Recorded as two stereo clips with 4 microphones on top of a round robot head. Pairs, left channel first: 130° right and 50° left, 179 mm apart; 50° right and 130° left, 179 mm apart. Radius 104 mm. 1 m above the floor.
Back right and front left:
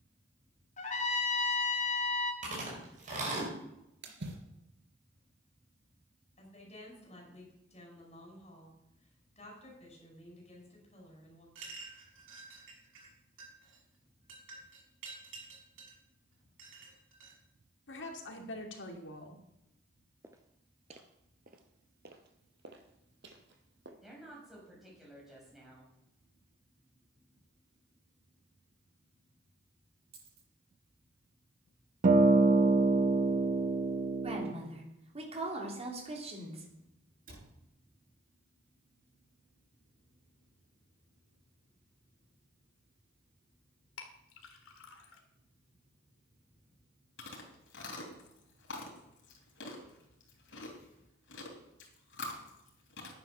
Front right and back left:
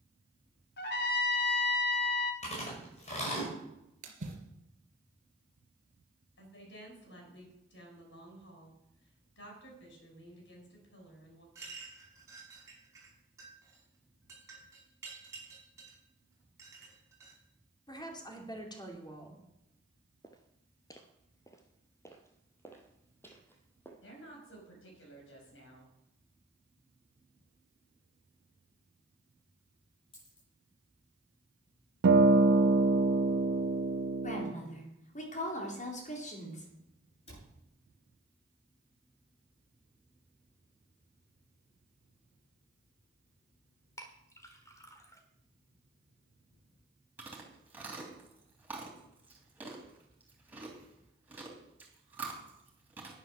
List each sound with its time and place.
0.8 s a trumpet: 80° right, 2 m
2.4 s chewing: straight ahead, 5.5 m
4.0 s a splash: 80° left, 3 m
6.4 s a woman speaking: 75° right, 5.5 m
11.6 s a clink: 55° left, 6 m
17.9 s a woman speaking: 120° right, 2.5 m
20.2 s footsteps: 10° right, 1.0 m; by 23.9 s 25° left, 2.5 m
24.0 s a woman speaking: 35° right, 6 m
30.1 s a dropped coin: 10° left, 8.5 m
32.0 s a guitar: 100° left, 1.0 m
34.2 s a woman speaking: 5° right, 3.5 m
37.3 s a cupboard door: 10° left, 9 m
44.0 s a clink: 125° right, 1.7 m
47.2 s chewing: 150° right, 3 m